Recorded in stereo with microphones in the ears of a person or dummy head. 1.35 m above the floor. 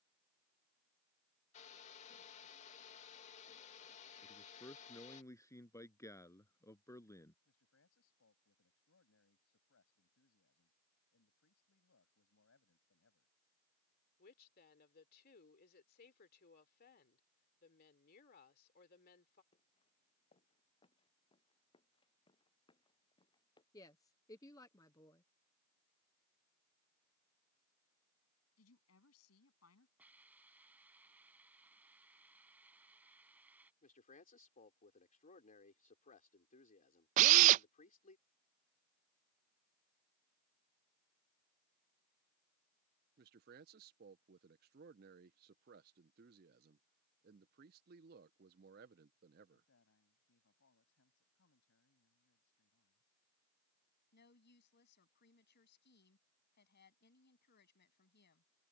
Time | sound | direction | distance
1.5 | a hair dryer | 35° left (ahead or behind) | ?
4.2 | a man speaking | 20° left (ahead or behind) | ?
7.5 | a man speaking | 85° left | ?
14.2 | a woman speaking | 50° left (ahead or behind) | ?
19.5 | footsteps | 35° left (ahead or behind) | ?
23.7 | a woman speaking | 10° left (ahead or behind) | ?
28.6 | a woman speaking | 80° left | ?
30.0 | a hiss | 5° right (ahead or behind) | ?
33.8 | a man speaking | 45° left (ahead or behind) | ?
37.2 | a drill | 45° right (ahead or behind) | ?
43.2 | a man speaking | 60° right (ahead or behind) | ?
49.5 | a man speaking | 75° left (ahead or behind) | ?
54.1 | a woman speaking | 60° left (ahead or behind) | ?